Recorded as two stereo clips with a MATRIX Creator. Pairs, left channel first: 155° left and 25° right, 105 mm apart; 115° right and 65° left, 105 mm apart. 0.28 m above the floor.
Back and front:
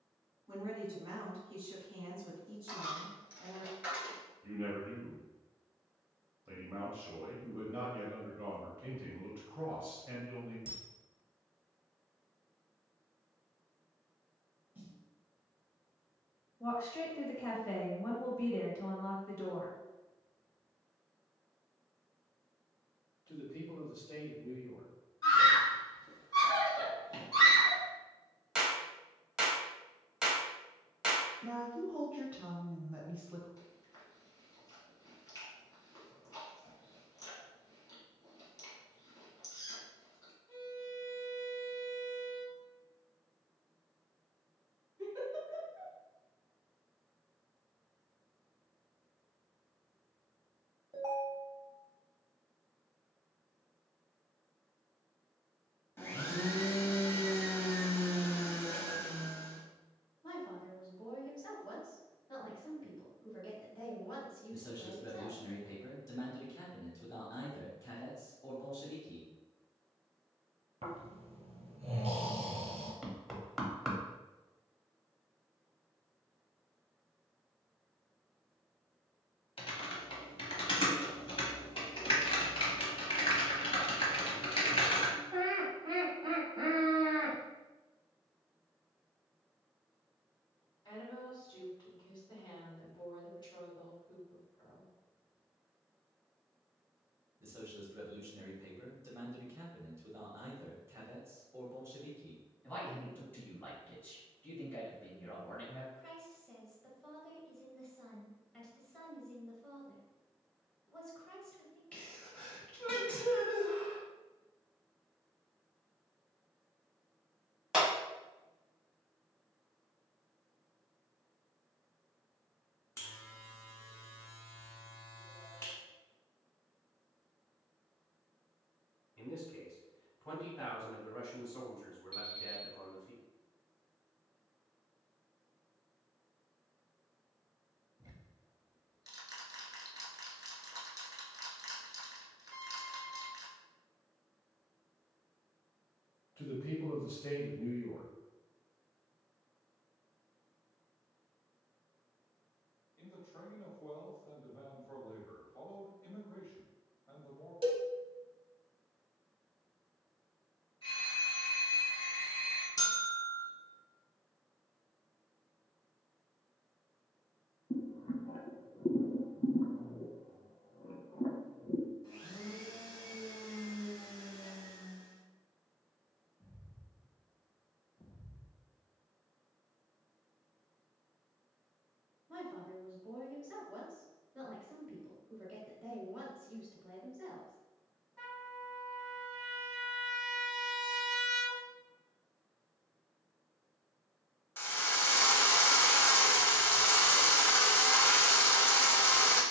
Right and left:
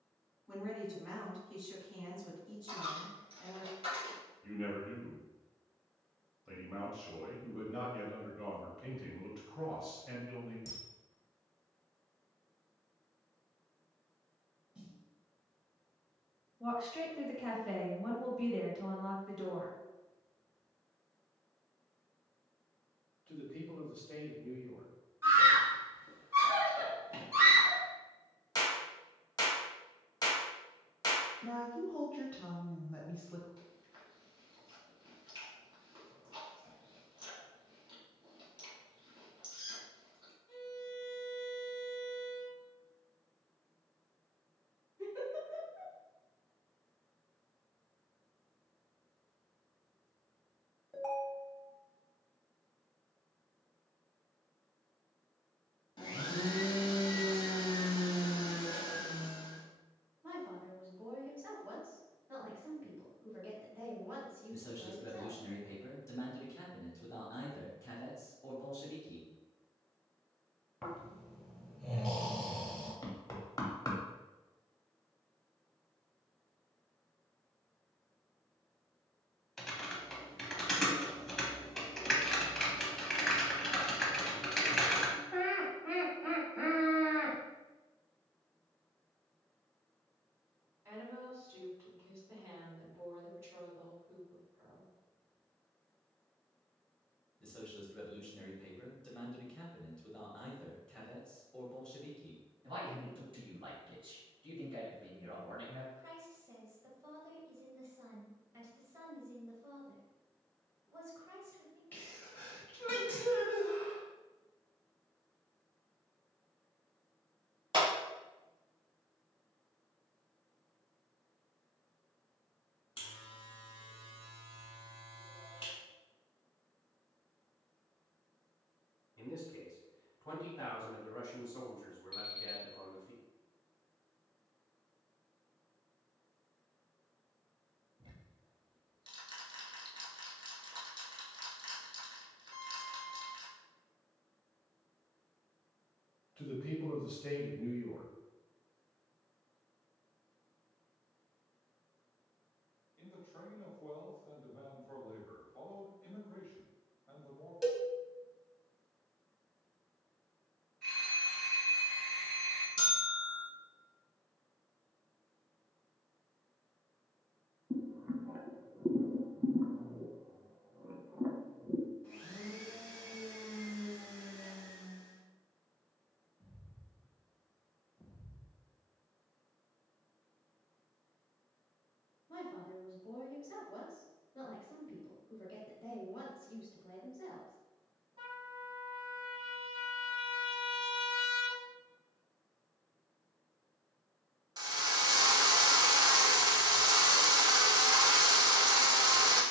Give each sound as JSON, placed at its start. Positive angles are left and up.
{"t": 0.5, "sound": "a woman speaking", "azimuth_deg": -30, "distance_m": 1.7}
{"t": 2.7, "sound": "a dropped coin", "azimuth_deg": 50, "distance_m": 1.5}
{"t": 4.4, "sound": "a man speaking", "azimuth_deg": -15, "distance_m": 0.9}
{"t": 10.7, "sound": "a camera shutter", "azimuth_deg": -95, "distance_m": 0.6}
{"t": 14.8, "sound": "a snare drum", "azimuth_deg": 5, "distance_m": 0.8}
{"t": 16.6, "sound": "a woman speaking", "azimuth_deg": 145, "distance_m": 1.0}
{"t": 23.3, "sound": "a man speaking", "azimuth_deg": 180, "distance_m": 1.3}
{"t": 25.2, "sound": "a scream", "azimuth_deg": 125, "distance_m": 1.6}
{"t": 28.6, "sound": "a clap", "azimuth_deg": -100, "distance_m": 0.9}
{"t": 31.4, "sound": "a woman speaking", "azimuth_deg": -65, "distance_m": 0.9}
{"t": 33.6, "sound": "chewing", "azimuth_deg": 105, "distance_m": 1.4}
{"t": 40.5, "sound": "a violin", "azimuth_deg": -155, "distance_m": 1.3}
{"t": 45.0, "sound": "a giggle", "azimuth_deg": 25, "distance_m": 2.0}
{"t": 50.9, "sound": "a ringtone", "azimuth_deg": -20, "distance_m": 0.9}
{"t": 56.0, "sound": "a blender", "azimuth_deg": -140, "distance_m": 0.6}
{"t": 60.2, "sound": "a woman speaking", "azimuth_deg": 130, "distance_m": 2.0}
{"t": 64.5, "sound": "a man speaking", "azimuth_deg": -155, "distance_m": 1.2}
{"t": 70.8, "sound": "snoring", "azimuth_deg": -25, "distance_m": 1.4}
{"t": 73.0, "sound": "knocking", "azimuth_deg": -115, "distance_m": 0.7}
{"t": 79.6, "sound": "typing on a keyboard", "azimuth_deg": 165, "distance_m": 0.7}
{"t": 85.3, "sound": "laughter", "azimuth_deg": -5, "distance_m": 1.4}
{"t": 90.8, "sound": "a woman speaking", "azimuth_deg": 125, "distance_m": 2.0}
{"t": 97.4, "sound": "a man speaking", "azimuth_deg": -40, "distance_m": 1.0}
{"t": 102.6, "sound": "a man speaking", "azimuth_deg": 85, "distance_m": 2.0}
{"t": 105.9, "sound": "a woman speaking", "azimuth_deg": 75, "distance_m": 1.2}
{"t": 111.9, "sound": "a sneeze", "azimuth_deg": -145, "distance_m": 1.0}
{"t": 117.7, "sound": "a clap", "azimuth_deg": 55, "distance_m": 1.5}
{"t": 123.0, "sound": "a buzzer", "azimuth_deg": -140, "distance_m": 0.8}
{"t": 129.2, "sound": "a man speaking", "azimuth_deg": -140, "distance_m": 1.6}
{"t": 132.1, "sound": "an alarm clock", "azimuth_deg": 155, "distance_m": 1.5}
{"t": 138.0, "sound": "ticking", "azimuth_deg": 30, "distance_m": 0.9}
{"t": 142.5, "sound": "an alarm clock", "azimuth_deg": 80, "distance_m": 1.7}
{"t": 146.4, "sound": "a man speaking", "azimuth_deg": 180, "distance_m": 0.9}
{"t": 153.0, "sound": "a man speaking", "azimuth_deg": -165, "distance_m": 1.1}
{"t": 157.6, "sound": "a cowbell", "azimuth_deg": -20, "distance_m": 0.6}
{"t": 160.8, "sound": "a phone ringing", "azimuth_deg": 160, "distance_m": 1.4}
{"t": 162.8, "sound": "a bell", "azimuth_deg": -150, "distance_m": 0.9}
{"t": 167.7, "sound": "boiling", "azimuth_deg": 135, "distance_m": 0.5}
{"t": 172.0, "sound": "a blender", "azimuth_deg": 175, "distance_m": 1.4}
{"t": 176.4, "sound": "footsteps", "azimuth_deg": 95, "distance_m": 1.3}
{"t": 182.3, "sound": "a woman speaking", "azimuth_deg": -100, "distance_m": 1.0}
{"t": 188.2, "sound": "a trumpet", "azimuth_deg": 80, "distance_m": 1.2}
{"t": 194.6, "sound": "a drill", "azimuth_deg": 95, "distance_m": 0.5}